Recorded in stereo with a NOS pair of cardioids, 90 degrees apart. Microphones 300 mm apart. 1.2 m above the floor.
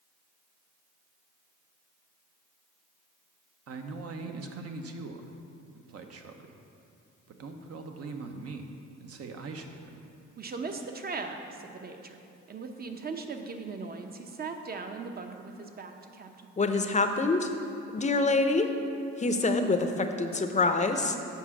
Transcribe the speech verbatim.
I know I ain't as cunning as you are, replied Charlie, but don't put all the blame on me and say I should have been. We shall miss the tram, said the matron, and with the intention of giving annoyance, he sat down in the buggy with his back to Captain. What has happened, dear lady? He said with affected surprise.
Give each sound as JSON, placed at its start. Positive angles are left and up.
{"t": 3.7, "sound": "a man speaking", "azimuth_deg": -55, "distance_m": 1.0}
{"t": 10.4, "sound": "a woman speaking", "azimuth_deg": -30, "distance_m": 0.8}
{"t": 16.6, "sound": "a woman speaking", "azimuth_deg": 25, "distance_m": 0.7}